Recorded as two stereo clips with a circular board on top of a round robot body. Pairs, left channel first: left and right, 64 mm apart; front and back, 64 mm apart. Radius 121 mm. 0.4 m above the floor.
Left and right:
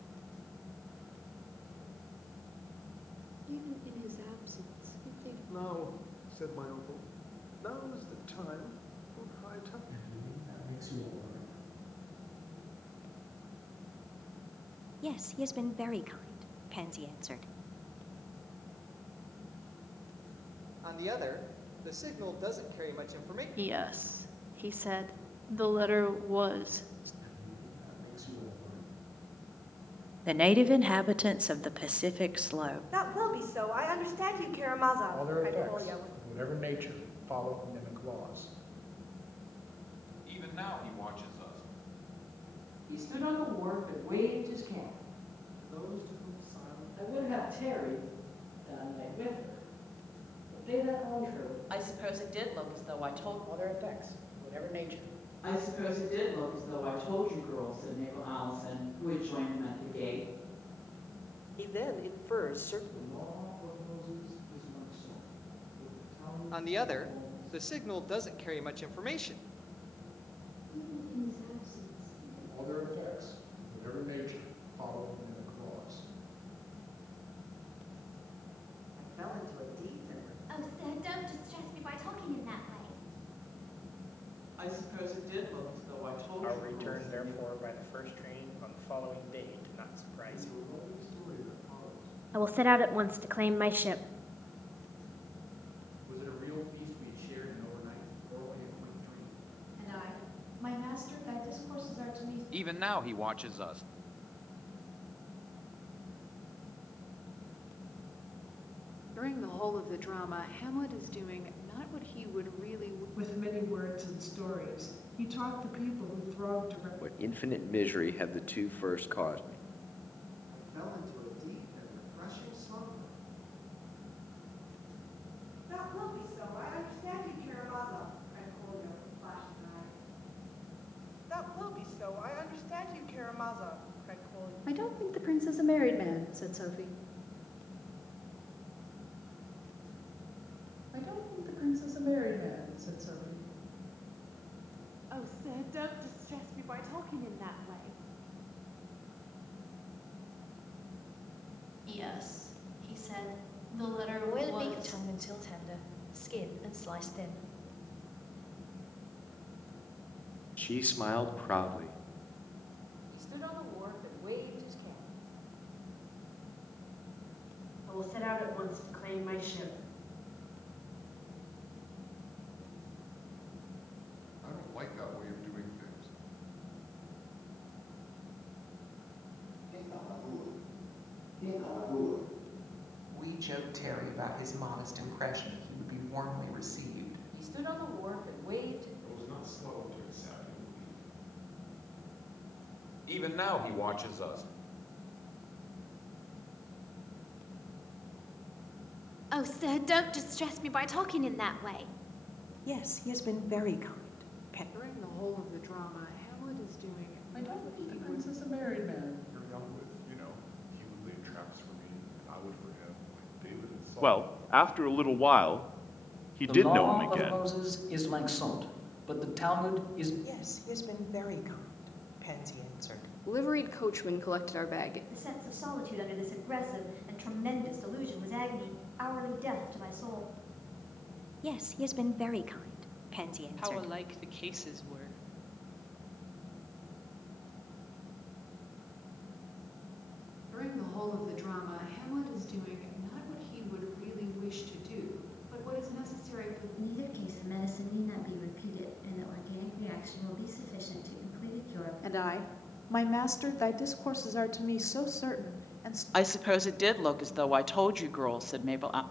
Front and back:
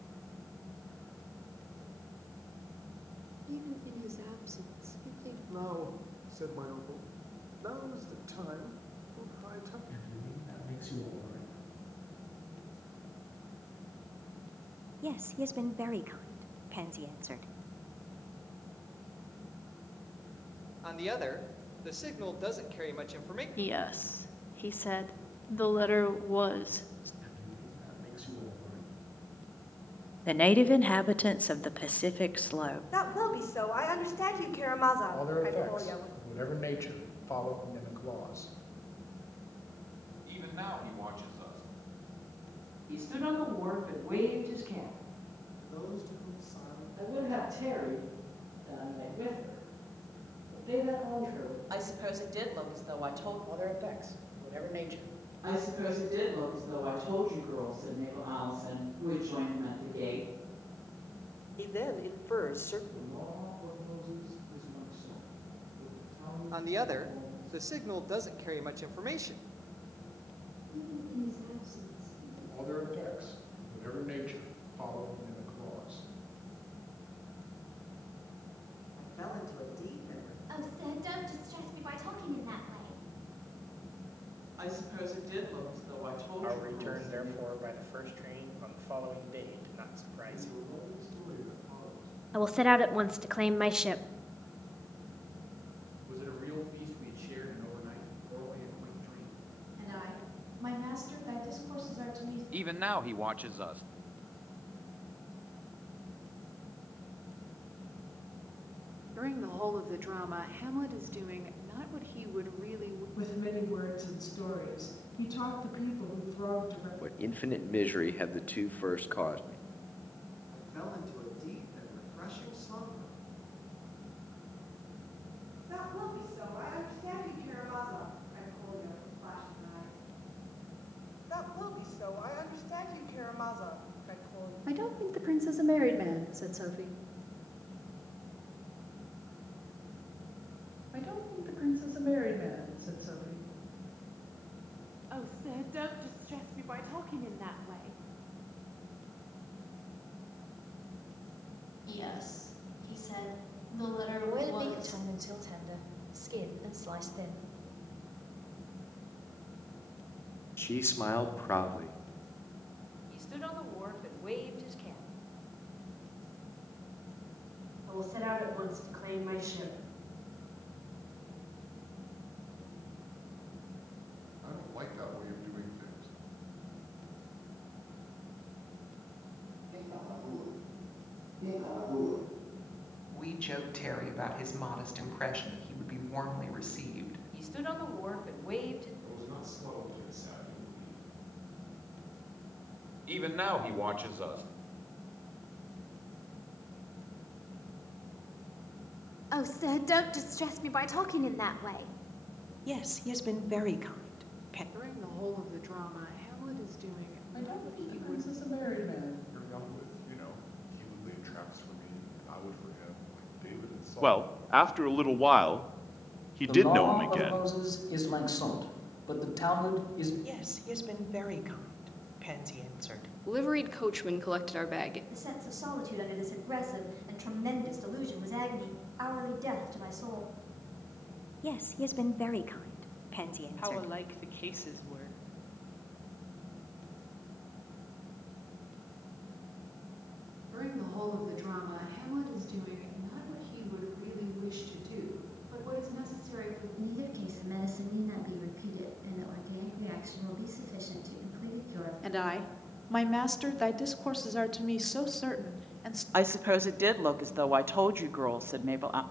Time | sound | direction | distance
3.5 | a woman speaking | 140° right | 1.6 m
5.5 | a man speaking | 155° left | 1.6 m
9.9 | a man speaking | 60° right | 5.5 m
15.0 | a woman speaking | 165° right | 0.9 m
20.8 | a woman speaking | 90° right | 2 m
23.6 | a woman speaking | 45° right | 1.0 m
27.2 | a man speaking | 105° right | 5 m
30.3 | a woman speaking | 40° right | 1.0 m
32.9 | a woman speaking | 40° right | 2.5 m
35.1 | a man speaking | 40° right | 3 m
40.3 | a man speaking | 165° left | 4.5 m
42.9 | a woman speaking | 125° right | 5.5 m
45.6 | a man speaking | 25° right | 5.5 m
47.0 | a man speaking | 160° right | 9.5 m
51.7 | a woman speaking | 160° right | 3 m
53.5 | a man speaking | 140° right | 3 m
55.4 | a woman speaking | 160° left | 7.5 m
61.6 | a man speaking | 45° left | 1.9 m
62.9 | a man speaking | 175° left | 9 m
66.5 | a woman speaking | 170° left | 1.3 m
70.7 | a woman speaking | 155° left | 6 m
72.5 | a man speaking | 110° right | 5.5 m
79.0 | a man speaking | 40° right | 5.5 m
80.5 | a woman speaking | 160° right | 5 m
84.6 | a woman speaking | 140° right | 6 m
86.4 | a man speaking | 140° left | 2.5 m
90.3 | a man speaking | 155° left | 5 m
92.3 | a woman speaking | 105° right | 0.8 m
96.0 | a man speaking | 135° right | 5 m
99.8 | a woman speaking | 155° right | 7 m
102.5 | a man speaking | 145° right | 0.8 m
109.2 | a woman speaking | 145° left | 1.7 m
113.2 | a woman speaking | 5° right | 6.5 m
117.0 | a man speaking | 50° left | 1.1 m
120.5 | a man speaking | 80° right | 6.5 m
125.7 | a woman speaking | 155° right | 9 m
131.3 | a woman speaking | 10° left | 3 m
134.7 | a woman speaking | 155° left | 1.9 m
140.9 | a woman speaking | 115° right | 2.5 m
145.1 | a woman speaking | 125° right | 1.4 m
151.9 | a woman speaking | 10° right | 4.5 m
154.3 | a woman speaking | 170° left | 2.5 m
160.6 | a man speaking | 35° left | 1.9 m
163.1 | a woman speaking | 85° right | 3 m
167.9 | a woman speaking | 155° left | 5.5 m
174.4 | a man speaking | straight behind | 4 m
179.7 | a man speaking | 165° left | 3 m
181.4 | a man speaking | 155° left | 8 m
183.1 | a woman speaking | 75° right | 3.5 m
187.3 | a woman speaking | 85° right | 3 m
189.0 | a man speaking | 160° left | 10 m
193.1 | a man speaking | 125° left | 2.5 m
199.3 | a woman speaking | 5° left | 1.5 m
202.7 | a woman speaking | 95° left | 1.4 m
204.7 | a woman speaking | 140° left | 1.6 m
207.3 | a woman speaking | straight ahead | 4.5 m
209.3 | a man speaking | 40° right | 3.5 m
214.0 | a man speaking | 90° left | 0.8 m
216.5 | a man speaking | straight ahead | 3 m
220.2 | a woman speaking | 105° left | 2 m
223.3 | a woman speaking | 95° left | 1.2 m
225.1 | a woman speaking | 150° right | 4 m
231.4 | a woman speaking | 25° right | 1.2 m
233.6 | a woman speaking | 10° right | 1.5 m
240.5 | a woman speaking | 175° right | 5.5 m
246.8 | a woman speaking | 140° left | 4.5 m
252.0 | a woman speaking | 85° left | 1.6 m
256.1 | a woman speaking | 175° right | 1.0 m